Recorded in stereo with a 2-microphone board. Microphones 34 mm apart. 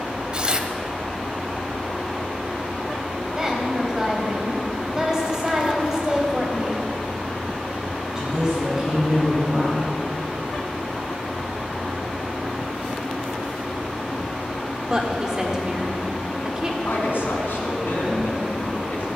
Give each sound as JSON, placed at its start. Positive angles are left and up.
{"t": 0.3, "sound": "tearing paper", "side_deg": -25, "distance_m": 1.1}
{"t": 3.4, "sound": "a woman speaking", "side_deg": -15, "distance_m": 3.0}
{"t": 8.2, "sound": "a woman speaking", "side_deg": -20, "distance_m": 6.5}
{"t": 14.9, "sound": "a woman speaking", "side_deg": -20, "distance_m": 1.7}
{"t": 16.9, "sound": "a woman speaking", "side_deg": 70, "distance_m": 4.5}